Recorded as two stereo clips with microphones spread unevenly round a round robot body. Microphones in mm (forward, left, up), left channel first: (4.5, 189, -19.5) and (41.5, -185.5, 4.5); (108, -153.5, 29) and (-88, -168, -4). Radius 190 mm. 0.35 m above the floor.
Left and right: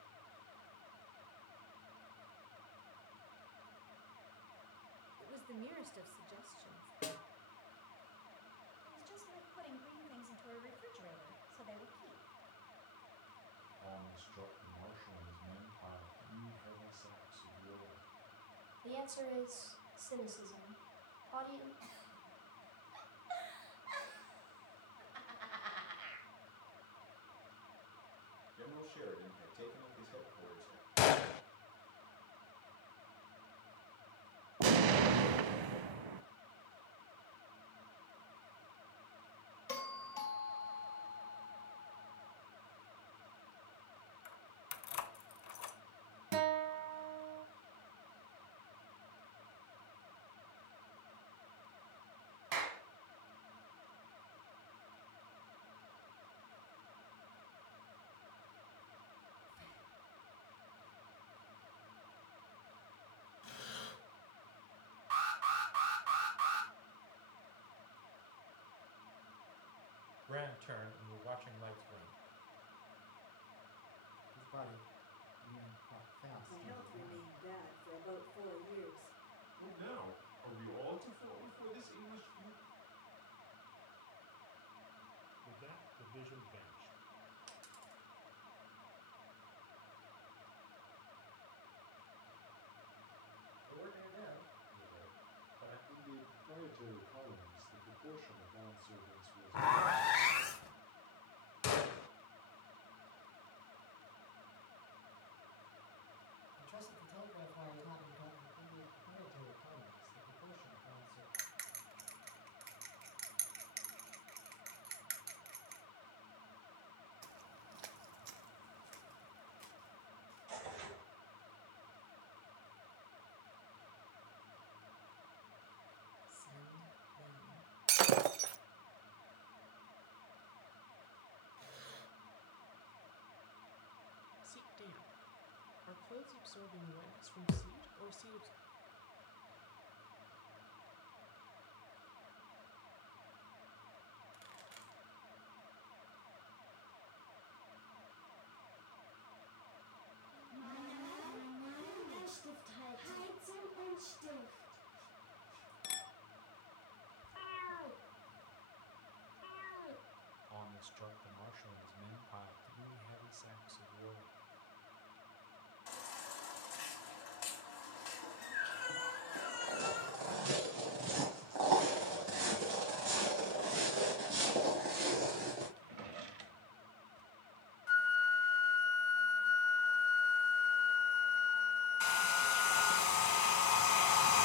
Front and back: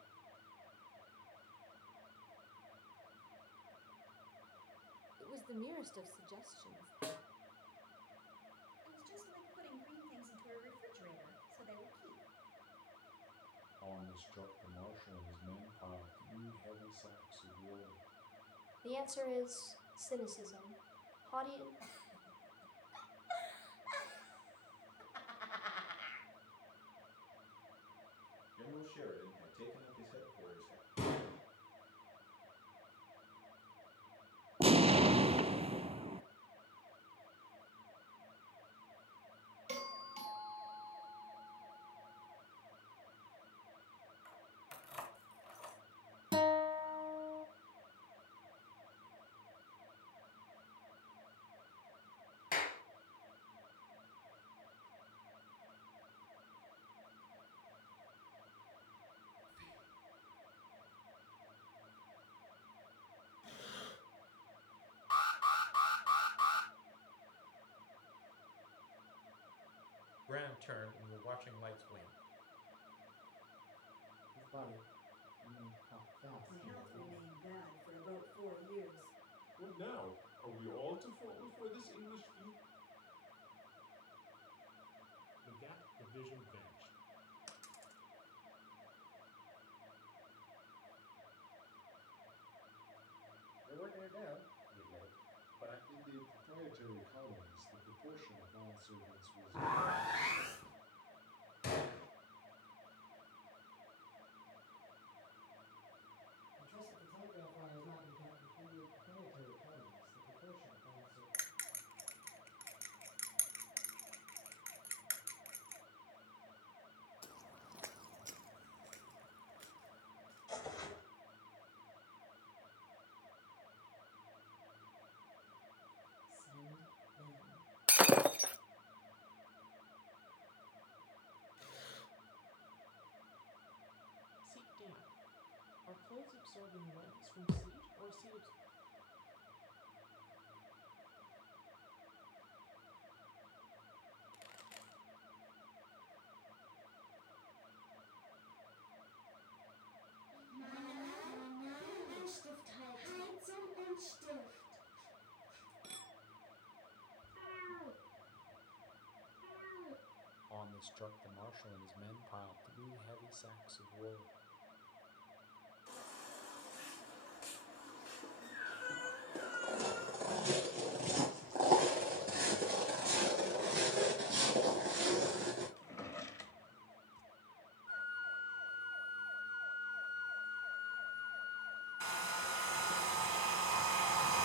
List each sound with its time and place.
5.2 s a woman speaking: 135° right, 1.0 m
7.0 s a snare drum: 135° left, 0.9 m
8.8 s a woman speaking: 175° right, 1.6 m
13.8 s a man speaking: 60° right, 1.9 m
18.8 s a woman speaking: 95° right, 2.5 m
21.8 s a giggle: 80° right, 3 m
28.6 s a man speaking: 15° left, 5.5 m
31.0 s a gunshot: 80° left, 0.5 m
34.6 s an explosion: 110° right, 0.6 m
39.7 s a doorbell: 170° left, 1.9 m
44.2 s keys jangling: 100° left, 0.8 m
46.3 s a guitar: 105° right, 1.0 m
52.5 s a clap: 45° right, 2.0 m
59.5 s whispering: 175° left, 2.5 m
63.4 s breathing: 50° left, 2 m
65.1 s an alarm: 65° right, 4 m
70.3 s a man speaking: 20° right, 1.4 m
74.3 s a woman speaking: 140° left, 1.6 m
76.5 s a woman speaking: 25° left, 6 m
79.6 s a man speaking: 60° right, 4 m
85.4 s a man speaking: 30° right, 1.5 m
87.5 s a dropped coin: 100° right, 2.0 m
93.7 s a man speaking: 80° right, 2 m
95.9 s a man speaking: 150° right, 4.5 m
99.5 s a zipper: 85° left, 1.7 m
101.6 s a gunshot: 60° left, 0.8 m
106.6 s a man speaking: 65° left, 2.5 m
108.6 s a man speaking: 65° left, 1.5 m
111.3 s a bell: 130° right, 1.1 m
117.2 s footsteps: 55° right, 0.9 m; by 120.4 s 160° right, 2 m
120.5 s tearing paper: 70° right, 2 m
126.3 s a woman speaking: 55° left, 1.6 m
127.9 s breaking glass: 95° right, 0.5 m
131.6 s breathing: 25° right, 1.2 m
134.4 s a woman speaking: 70° left, 1.0 m
137.5 s a thud: 140° left, 0.9 m
144.3 s a pop: 35° right, 1.5 m
150.3 s a cupboard door: 140° right, 4.5 m
155.8 s a clink: 125° left, 0.9 m
157.2 s a cat meowing: 130° left, 1.3 m
160.5 s a man speaking: 65° right, 1.2 m
165.9 s a baby crying: 65° left, 1.8 m
169.3 s footsteps: 110° right, 5.5 m; by 175.7 s 155° right, 5 m
175.8 s a drawer: 75° right, 1.2 m
177.9 s a flute: 80° left, 0.9 m
182.0 s a hair dryer: 150° left, 0.9 m